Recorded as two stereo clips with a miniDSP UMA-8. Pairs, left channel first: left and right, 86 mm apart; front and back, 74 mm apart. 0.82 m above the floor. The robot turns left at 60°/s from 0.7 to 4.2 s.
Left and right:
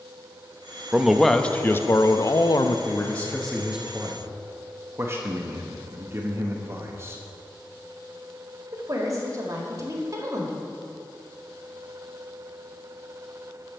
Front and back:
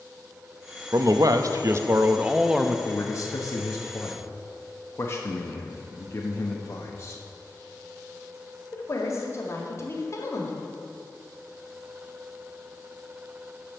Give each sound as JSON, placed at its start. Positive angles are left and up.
{"t": 0.9, "sound": "a man speaking", "azimuth_deg": -160, "distance_m": 0.6}
{"t": 2.9, "sound": "a man speaking", "azimuth_deg": 40, "distance_m": 1.0}
{"t": 8.7, "sound": "a woman speaking", "azimuth_deg": -45, "distance_m": 1.9}